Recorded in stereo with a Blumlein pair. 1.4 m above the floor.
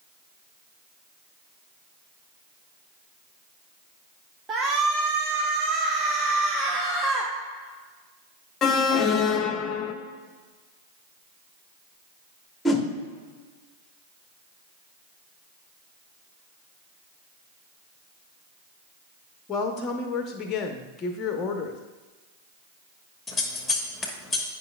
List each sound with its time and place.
4.5 s a shout: 25° right, 0.8 m
8.6 s an alarm: 30° left, 0.5 m
12.7 s a whoosh: 5° left, 1.1 m
19.5 s a woman speaking: 20° left, 0.7 m
23.3 s scissors: 15° left, 1.1 m